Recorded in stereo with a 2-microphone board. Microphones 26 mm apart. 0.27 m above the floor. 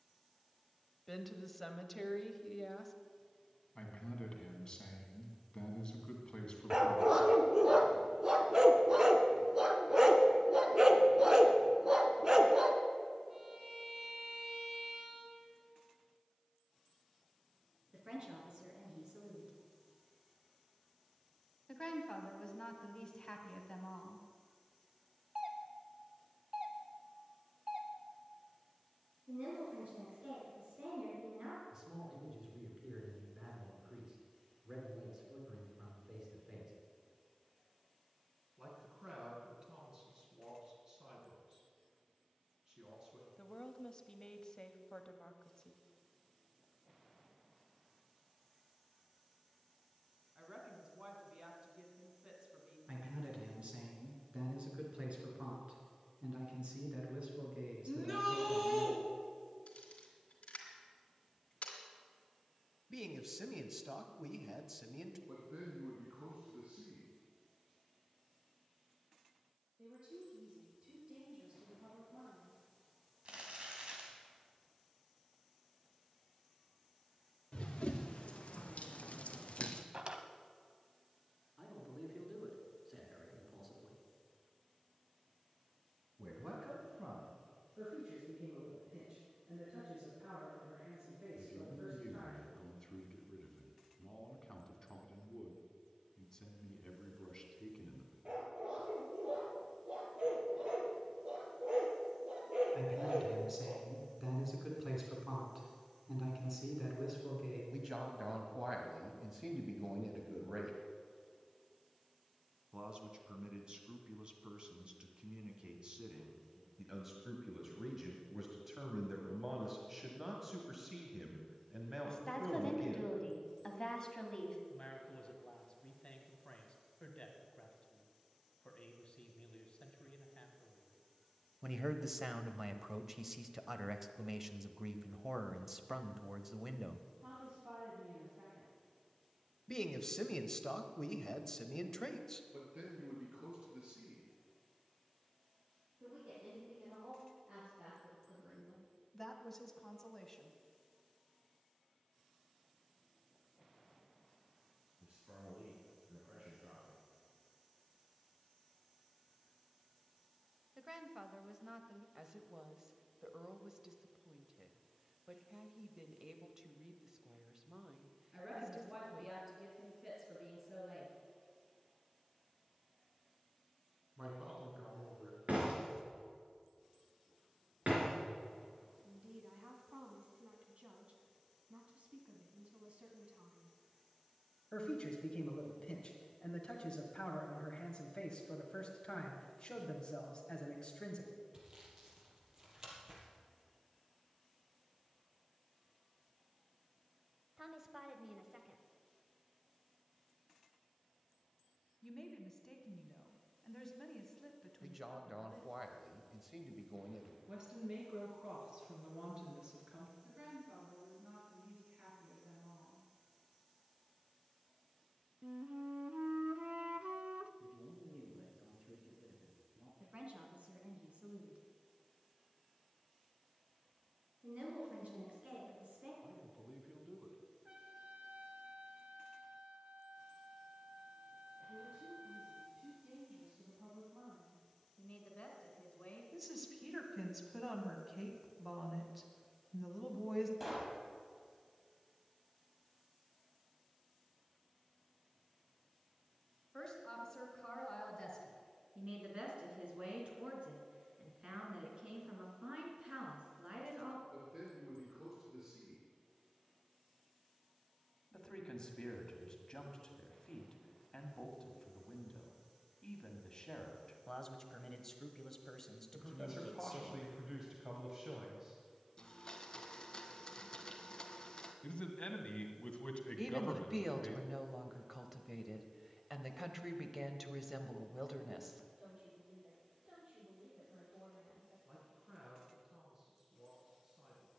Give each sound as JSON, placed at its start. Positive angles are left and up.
{"t": 1.1, "sound": "a woman speaking", "side_deg": 5, "distance_m": 1.0}
{"t": 3.8, "sound": "a man speaking", "side_deg": 30, "distance_m": 2.5}
{"t": 6.7, "sound": "a dog barking", "side_deg": -25, "distance_m": 1.1}
{"t": 13.3, "sound": "a violin", "side_deg": -20, "distance_m": 6.5}
{"t": 17.9, "sound": "a woman speaking", "side_deg": -35, "distance_m": 3.5}
{"t": 21.7, "sound": "a woman speaking", "side_deg": 25, "distance_m": 2.0}
{"t": 25.4, "sound": "a doorbell", "side_deg": -25, "distance_m": 1.4}
{"t": 29.3, "sound": "a woman speaking", "side_deg": -75, "distance_m": 4.0}
{"t": 31.7, "sound": "a man speaking", "side_deg": -25, "distance_m": 4.0}
{"t": 38.6, "sound": "a man speaking", "side_deg": -35, "distance_m": 3.5}
{"t": 43.4, "sound": "a woman speaking", "side_deg": 30, "distance_m": 1.1}
{"t": 50.4, "sound": "a woman speaking", "side_deg": -35, "distance_m": 2.5}
{"t": 52.9, "sound": "a man speaking", "side_deg": -50, "distance_m": 3.5}
{"t": 57.9, "sound": "a shout", "side_deg": -20, "distance_m": 4.0}
{"t": 59.7, "sound": "a camera shutter", "side_deg": 60, "distance_m": 2.5}
{"t": 62.9, "sound": "a man speaking", "side_deg": -10, "distance_m": 1.2}
{"t": 65.3, "sound": "a man speaking", "side_deg": -65, "distance_m": 2.5}
{"t": 69.8, "sound": "a woman speaking", "side_deg": -55, "distance_m": 6.5}
{"t": 73.2, "sound": "crumpling", "side_deg": -50, "distance_m": 2.5}
{"t": 77.5, "sound": "running footsteps", "side_deg": 50, "distance_m": 1.8}
{"t": 79.9, "sound": "a drawer", "side_deg": -40, "distance_m": 0.9}
{"t": 81.6, "sound": "a man speaking", "side_deg": 0, "distance_m": 3.0}
{"t": 86.2, "sound": "a man speaking", "side_deg": -40, "distance_m": 2.5}
{"t": 87.8, "sound": "a man speaking", "side_deg": -65, "distance_m": 4.0}
{"t": 91.3, "sound": "a man speaking", "side_deg": 25, "distance_m": 2.0}
{"t": 98.2, "sound": "a dog barking", "side_deg": -50, "distance_m": 2.5}
{"t": 102.7, "sound": "a man speaking", "side_deg": -10, "distance_m": 3.0}
{"t": 107.7, "sound": "a man speaking", "side_deg": -15, "distance_m": 1.3}
{"t": 112.7, "sound": "a man speaking", "side_deg": -40, "distance_m": 1.8}
{"t": 116.8, "sound": "a man speaking", "side_deg": -15, "distance_m": 1.8}
{"t": 122.1, "sound": "a woman speaking", "side_deg": 30, "distance_m": 2.0}
{"t": 124.7, "sound": "a man speaking", "side_deg": 40, "distance_m": 1.9}
{"t": 131.6, "sound": "a man speaking", "side_deg": -15, "distance_m": 0.9}
{"t": 137.2, "sound": "a woman speaking", "side_deg": -60, "distance_m": 2.5}
{"t": 139.7, "sound": "a man speaking", "side_deg": 20, "distance_m": 0.9}
{"t": 142.5, "sound": "a man speaking", "side_deg": -55, "distance_m": 4.0}
{"t": 146.0, "sound": "a woman speaking", "side_deg": -75, "distance_m": 5.5}
{"t": 149.1, "sound": "a woman speaking", "side_deg": 15, "distance_m": 1.7}
{"t": 155.0, "sound": "a man speaking", "side_deg": -65, "distance_m": 3.0}
{"t": 160.8, "sound": "a woman speaking", "side_deg": -20, "distance_m": 1.0}
{"t": 162.2, "sound": "a woman speaking", "side_deg": -20, "distance_m": 1.1}
{"t": 168.3, "sound": "a woman speaking", "side_deg": -5, "distance_m": 5.0}
{"t": 174.2, "sound": "a man speaking", "side_deg": -35, "distance_m": 3.0}
{"t": 175.5, "sound": "a door slam", "side_deg": -70, "distance_m": 3.5}
{"t": 179.0, "sound": "a woman speaking", "side_deg": -60, "distance_m": 2.5}
{"t": 184.7, "sound": "a man speaking", "side_deg": 30, "distance_m": 1.7}
{"t": 191.5, "sound": "sawing", "side_deg": -30, "distance_m": 3.0}
{"t": 197.6, "sound": "a woman speaking", "side_deg": -15, "distance_m": 1.1}
{"t": 202.0, "sound": "a woman speaking", "side_deg": 20, "distance_m": 1.4}
{"t": 204.8, "sound": "a man speaking", "side_deg": -10, "distance_m": 1.1}
{"t": 207.5, "sound": "a woman speaking", "side_deg": -40, "distance_m": 4.0}
{"t": 210.2, "sound": "a woman speaking", "side_deg": -75, "distance_m": 5.5}
{"t": 215.4, "sound": "a flute", "side_deg": -60, "distance_m": 0.5}
{"t": 217.6, "sound": "a man speaking", "side_deg": -45, "distance_m": 3.5}
{"t": 220.0, "sound": "a woman speaking", "side_deg": -55, "distance_m": 2.5}
{"t": 224.4, "sound": "a woman speaking", "side_deg": -70, "distance_m": 4.5}
{"t": 226.2, "sound": "a man speaking", "side_deg": -30, "distance_m": 2.5}
{"t": 227.7, "sound": "a trumpet", "side_deg": -50, "distance_m": 1.2}
{"t": 231.7, "sound": "a woman speaking", "side_deg": -55, "distance_m": 2.5}
{"t": 235.0, "sound": "a woman speaking", "side_deg": 55, "distance_m": 2.0}
{"t": 236.3, "sound": "a woman speaking", "side_deg": -5, "distance_m": 2.0}
{"t": 240.6, "sound": "a pop", "side_deg": -10, "distance_m": 5.0}
{"t": 246.7, "sound": "a woman speaking", "side_deg": 20, "distance_m": 3.0}
{"t": 248.9, "sound": "a woman speaking", "side_deg": -50, "distance_m": 3.5}
{"t": 254.3, "sound": "a man speaking", "side_deg": -30, "distance_m": 4.0}
{"t": 258.3, "sound": "a man speaking", "side_deg": 30, "distance_m": 2.0}
{"t": 264.3, "sound": "a man speaking", "side_deg": 20, "distance_m": 1.4}
{"t": 266.1, "sound": "a man speaking", "side_deg": -20, "distance_m": 1.6}
{"t": 269.2, "sound": "a blender", "side_deg": 30, "distance_m": 1.2}
{"t": 271.8, "sound": "a man speaking", "side_deg": 50, "distance_m": 1.5}
{"t": 273.4, "sound": "a woman speaking", "side_deg": -5, "distance_m": 1.1}
{"t": 279.0, "sound": "a woman speaking", "side_deg": -45, "distance_m": 6.5}
{"t": 281.9, "sound": "a man speaking", "side_deg": -20, "distance_m": 2.5}